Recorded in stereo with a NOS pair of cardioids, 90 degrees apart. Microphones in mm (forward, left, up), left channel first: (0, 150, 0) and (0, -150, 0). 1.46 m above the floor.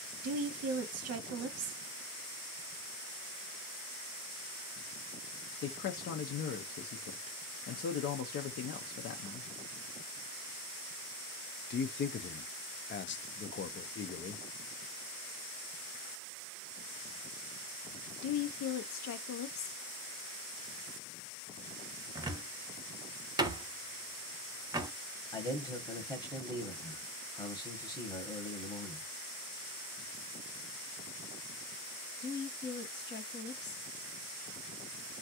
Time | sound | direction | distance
0.2 | a woman speaking | 55° right | 0.8 m
5.6 | a woman speaking | 50° left | 0.6 m
11.7 | a man speaking | 40° left | 0.5 m
18.2 | a woman speaking | 65° left | 0.6 m
22.1 | a cupboard door | 15° right | 0.6 m
25.3 | a man speaking | 10° left | 1.0 m
32.2 | a woman speaking | 35° left | 1.1 m